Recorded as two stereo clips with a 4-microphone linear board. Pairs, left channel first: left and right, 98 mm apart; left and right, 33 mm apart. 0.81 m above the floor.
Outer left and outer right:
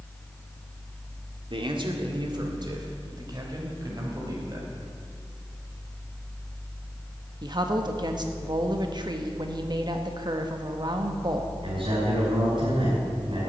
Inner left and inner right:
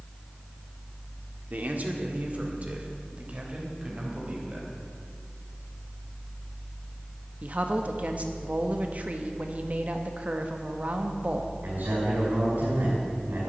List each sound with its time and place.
1.5 s a man speaking: 55° right (ahead or behind), 1.8 m; by 4.8 s 35° right (ahead or behind), 4.5 m
7.4 s a woman speaking: 45° right (ahead or behind), 1.4 m
11.6 s a man speaking: 55° right (ahead or behind), 6 m